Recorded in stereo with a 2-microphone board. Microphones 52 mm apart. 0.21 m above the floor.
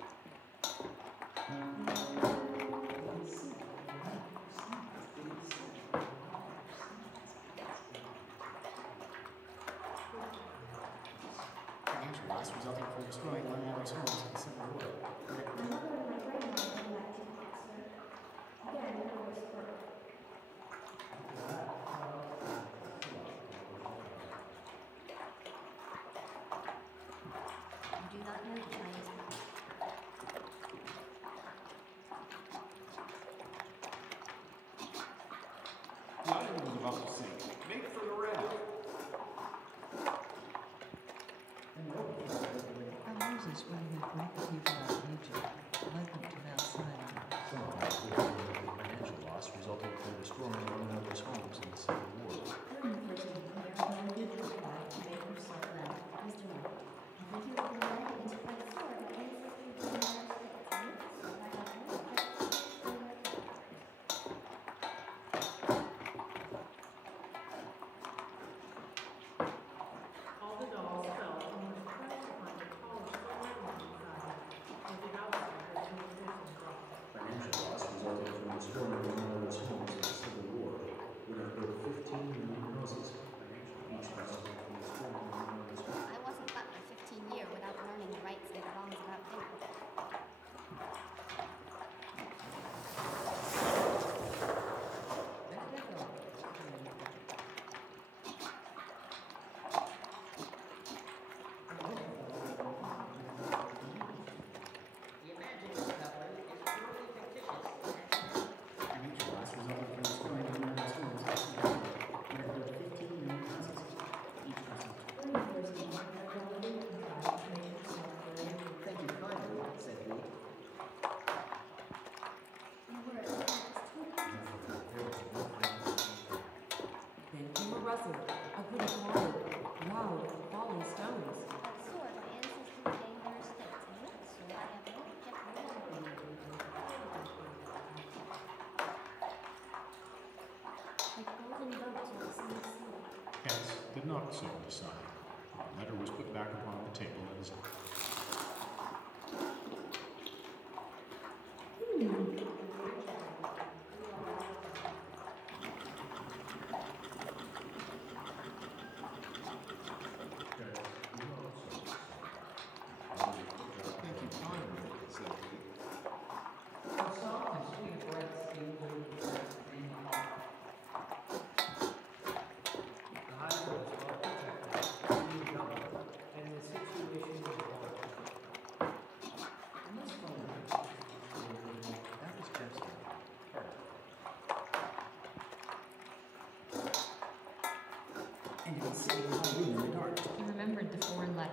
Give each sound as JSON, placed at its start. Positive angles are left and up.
{"t": 1.5, "sound": "a piano", "side_deg": -50, "distance_m": 2.0}
{"t": 3.0, "sound": "a woman speaking", "side_deg": 55, "distance_m": 2.0}
{"t": 5.2, "sound": "a woman speaking", "side_deg": 30, "distance_m": 3.0}
{"t": 11.9, "sound": "a man speaking", "side_deg": 0, "distance_m": 1.9}
{"t": 15.5, "sound": "a woman speaking", "side_deg": 30, "distance_m": 5.0}
{"t": 21.1, "sound": "a man speaking", "side_deg": -70, "distance_m": 4.0}
{"t": 28.0, "sound": "a woman speaking", "side_deg": 20, "distance_m": 1.3}
{"t": 29.3, "sound": "a snare drum", "side_deg": 45, "distance_m": 2.0}
{"t": 36.2, "sound": "a man speaking", "side_deg": -35, "distance_m": 1.7}
{"t": 41.8, "sound": "a man speaking", "side_deg": 15, "distance_m": 3.5}
{"t": 43.1, "sound": "a woman speaking", "side_deg": -15, "distance_m": 1.0}
{"t": 47.4, "sound": "a man speaking", "side_deg": -20, "distance_m": 3.0}
{"t": 48.8, "sound": "a man speaking", "side_deg": -20, "distance_m": 1.1}
{"t": 52.7, "sound": "a woman speaking", "side_deg": 30, "distance_m": 1.5}
{"t": 55.7, "sound": "a woman speaking", "side_deg": 65, "distance_m": 3.0}
{"t": 58.5, "sound": "a woman speaking", "side_deg": -35, "distance_m": 1.6}
{"t": 70.4, "sound": "a woman speaking", "side_deg": -35, "distance_m": 2.5}
{"t": 77.1, "sound": "a man speaking", "side_deg": -70, "distance_m": 3.5}
{"t": 83.4, "sound": "a man speaking", "side_deg": -65, "distance_m": 3.5}
{"t": 86.1, "sound": "a woman speaking", "side_deg": 0, "distance_m": 1.0}
{"t": 92.4, "sound": "footsteps", "side_deg": 5, "distance_m": 5.5}
{"t": 95.5, "sound": "a man speaking", "side_deg": -15, "distance_m": 1.8}
{"t": 101.7, "sound": "a man speaking", "side_deg": -75, "distance_m": 4.0}
{"t": 105.2, "sound": "a man speaking", "side_deg": -15, "distance_m": 3.0}
{"t": 108.9, "sound": "a man speaking", "side_deg": 35, "distance_m": 3.0}
{"t": 115.2, "sound": "a woman speaking", "side_deg": 40, "distance_m": 4.5}
{"t": 118.8, "sound": "a man speaking", "side_deg": 55, "distance_m": 2.5}
{"t": 122.9, "sound": "a woman speaking", "side_deg": -50, "distance_m": 1.9}
{"t": 124.2, "sound": "a man speaking", "side_deg": -20, "distance_m": 2.5}
{"t": 127.3, "sound": "a woman speaking", "side_deg": -30, "distance_m": 1.7}
{"t": 131.6, "sound": "a woman speaking", "side_deg": 20, "distance_m": 1.1}
{"t": 135.4, "sound": "a woman speaking", "side_deg": 0, "distance_m": 3.5}
{"t": 141.2, "sound": "a woman speaking", "side_deg": -20, "distance_m": 1.0}
{"t": 143.4, "sound": "a man speaking", "side_deg": -5, "distance_m": 1.7}
{"t": 147.6, "sound": "chewing", "side_deg": 35, "distance_m": 1.5}
{"t": 152.5, "sound": "a woman speaking", "side_deg": -10, "distance_m": 5.0}
{"t": 155.5, "sound": "ticking", "side_deg": -20, "distance_m": 1.0}
{"t": 160.6, "sound": "a man speaking", "side_deg": 45, "distance_m": 3.0}
{"t": 164.0, "sound": "a man speaking", "side_deg": -5, "distance_m": 1.6}
{"t": 167.0, "sound": "a woman speaking", "side_deg": 45, "distance_m": 4.0}
{"t": 173.3, "sound": "a man speaking", "side_deg": -55, "distance_m": 1.9}
{"t": 179.8, "sound": "a man speaking", "side_deg": 0, "distance_m": 4.5}
{"t": 182.2, "sound": "a man speaking", "side_deg": -20, "distance_m": 1.2}
{"t": 188.7, "sound": "a man speaking", "side_deg": -45, "distance_m": 1.6}
{"t": 190.4, "sound": "a woman speaking", "side_deg": 15, "distance_m": 1.1}